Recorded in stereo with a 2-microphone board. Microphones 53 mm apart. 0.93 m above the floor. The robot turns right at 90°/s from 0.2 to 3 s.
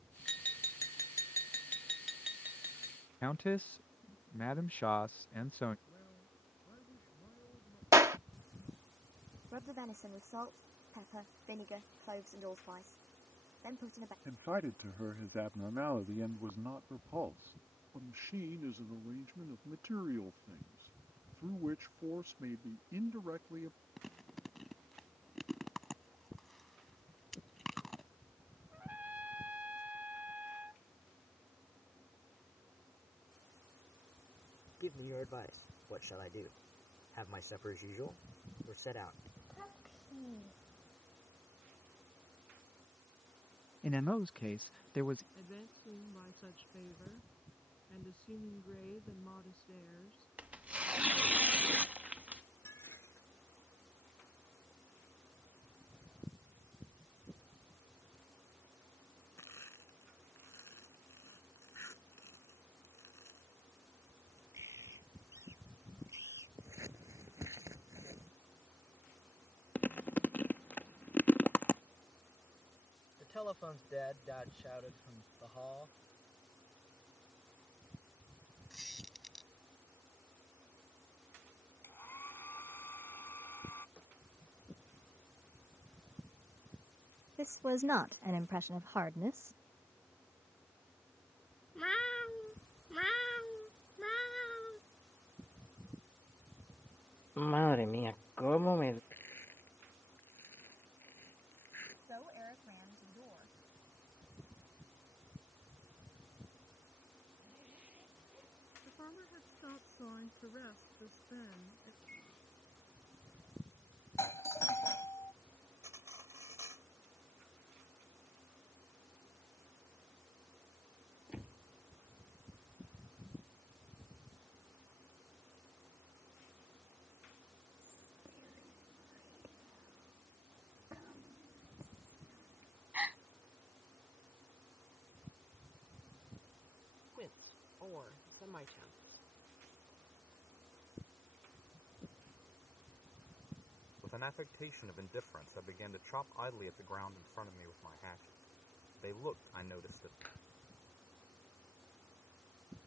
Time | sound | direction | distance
0.2 | tapping | 15° left | ?
3.2 | a man speaking | 30° left (ahead or behind) | ?
5.9 | a man speaking | 70° left (ahead or behind) | ?
7.9 | a clap | 85° right | ?
9.5 | a woman speaking | 70° right (ahead or behind) | ?
14.2 | a man speaking | 50° right (ahead or behind) | ?
17.9 | a man speaking | 65° right (ahead or behind) | ?
24.0 | chewing | 5° left (ahead or behind) | ?
28.7 | a trumpet | 35° right (ahead or behind) | ?
34.8 | a man speaking | 80° left | ?
39.4 | a child speaking | 10° left (ahead or behind) | ?
43.8 | a man speaking | 20° left (ahead or behind) | ?
45.4 | a woman speaking | 25° left (ahead or behind) | ?
50.4 | tearing paper | 25° right (ahead or behind) | ?
52.6 | dishes clattering | 55° left (ahead or behind) | ?
59.4 | crushing | 60° left (ahead or behind) | ?
64.5 | a bird | 70° right (ahead or behind) | ?
66.6 | scissors | 75° right (ahead or behind) | ?
69.8 | chewing | 30° left (ahead or behind) | ?
73.2 | a man speaking | 15° left (ahead or behind) | ?
78.7 | a squeak | 15° left (ahead or behind) | ?
81.8 | a hair dryer | 45° left (ahead or behind) | ?
84.0 | a snare drum | 25° left (ahead or behind) | ?
87.4 | a woman speaking | 55° right (ahead or behind) | ?
91.8 | a cat meowing | 15° left (ahead or behind) | ?
97.4 | a cough | 35° left (ahead or behind) | ?
99.1 | crushing | 45° left (ahead or behind) | ?
102.1 | a woman speaking | 70° right (ahead or behind) | ?
107.4 | a zipper | 25° right (ahead or behind) | ?
108.8 | a woman speaking | 55° left (ahead or behind) | ?
112.0 | a microwave | 20° left (ahead or behind) | ?
114.2 | a doorbell | 65° left (ahead or behind) | ?
115.8 | cutlery clinking | 65° right (ahead or behind) | ?
121.3 | a door slam | 20° right (ahead or behind) | ?
127.8 | whispering | 55° right (ahead or behind) | ?
132.9 | a gasp | 25° right (ahead or behind) | ?
137.2 | a woman speaking | 25° right (ahead or behind) | ?
144.0 | a man speaking | 70° left (ahead or behind) | ?
150.2 | a clap | 30° left (ahead or behind) | ?